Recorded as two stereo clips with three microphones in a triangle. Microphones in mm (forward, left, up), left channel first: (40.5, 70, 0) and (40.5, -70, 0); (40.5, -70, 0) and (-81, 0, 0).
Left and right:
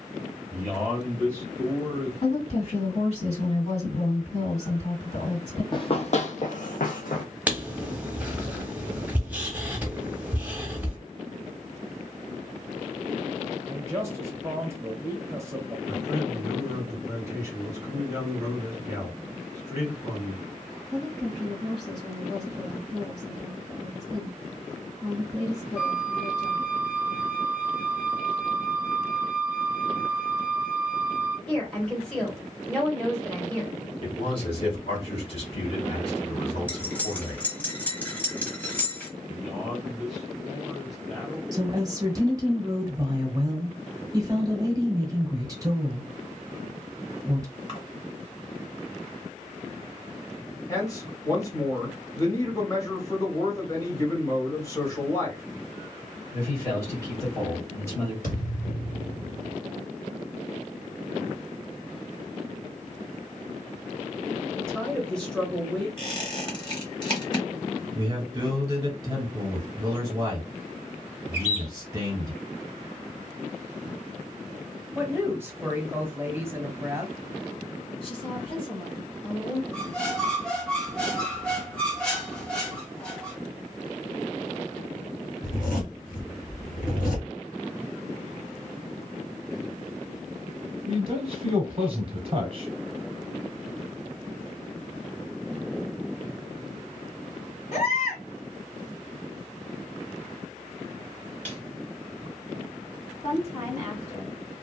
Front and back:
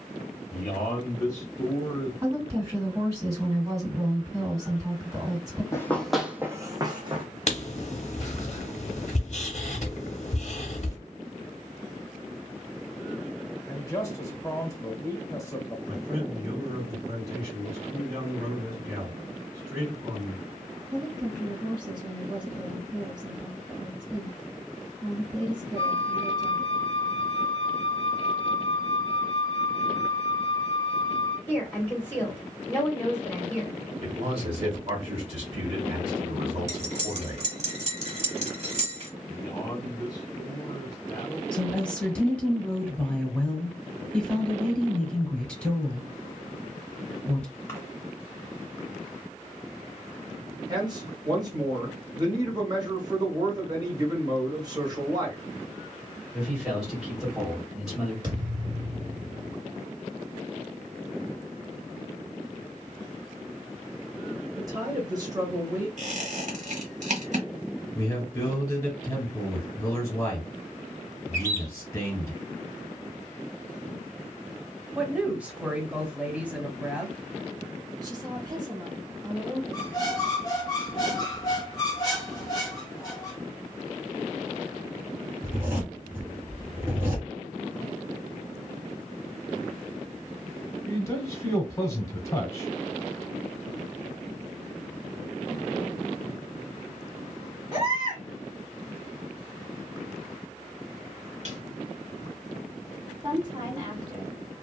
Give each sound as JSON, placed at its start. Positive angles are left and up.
{"t": 0.5, "sound": "a man speaking", "azimuth_deg": 15, "distance_m": 1.1}
{"t": 2.2, "sound": "a woman speaking", "azimuth_deg": 90, "distance_m": 2.0}
{"t": 5.7, "sound": "running footsteps", "azimuth_deg": 35, "distance_m": 0.6}
{"t": 7.5, "sound": "writing", "azimuth_deg": -10, "distance_m": 0.7}
{"t": 13.7, "sound": "a man speaking", "azimuth_deg": -55, "distance_m": 1.1}
{"t": 15.9, "sound": "a man speaking", "azimuth_deg": 85, "distance_m": 1.8}
{"t": 20.9, "sound": "a woman speaking", "azimuth_deg": 175, "distance_m": 1.3}
{"t": 25.8, "sound": "a flute", "azimuth_deg": 95, "distance_m": 1.8}
{"t": 31.5, "sound": "a woman speaking", "azimuth_deg": 20, "distance_m": 1.3}
{"t": 34.0, "sound": "a man speaking", "azimuth_deg": 120, "distance_m": 1.6}
{"t": 36.7, "sound": "cutlery clinking", "azimuth_deg": 165, "distance_m": 0.9}
{"t": 39.3, "sound": "a man speaking", "azimuth_deg": 0, "distance_m": 1.1}
{"t": 41.5, "sound": "a woman speaking", "azimuth_deg": -105, "distance_m": 1.0}
{"t": 47.7, "sound": "a splash", "azimuth_deg": 40, "distance_m": 1.5}
{"t": 50.7, "sound": "a man speaking", "azimuth_deg": 130, "distance_m": 1.2}
{"t": 56.3, "sound": "a man speaking", "azimuth_deg": 70, "distance_m": 1.4}
{"t": 58.2, "sound": "a thud", "azimuth_deg": 90, "distance_m": 1.6}
{"t": 64.6, "sound": "a woman speaking", "azimuth_deg": 165, "distance_m": 1.0}
{"t": 66.0, "sound": "a squeak", "azimuth_deg": 140, "distance_m": 1.5}
{"t": 68.0, "sound": "a man speaking", "azimuth_deg": -65, "distance_m": 1.5}
{"t": 71.3, "sound": "a bird", "azimuth_deg": 95, "distance_m": 1.9}
{"t": 75.0, "sound": "a woman speaking", "azimuth_deg": -140, "distance_m": 0.9}
{"t": 78.0, "sound": "a woman speaking", "azimuth_deg": 105, "distance_m": 1.2}
{"t": 79.7, "sound": "a squeak", "azimuth_deg": 10, "distance_m": 1.0}
{"t": 85.4, "sound": "a zipper", "azimuth_deg": 75, "distance_m": 1.6}
{"t": 90.9, "sound": "a man speaking", "azimuth_deg": -85, "distance_m": 1.1}
{"t": 97.7, "sound": "a baby crying", "azimuth_deg": 95, "distance_m": 1.8}
{"t": 101.5, "sound": "a snare drum", "azimuth_deg": 165, "distance_m": 1.0}
{"t": 103.2, "sound": "a woman speaking", "azimuth_deg": 100, "distance_m": 2.0}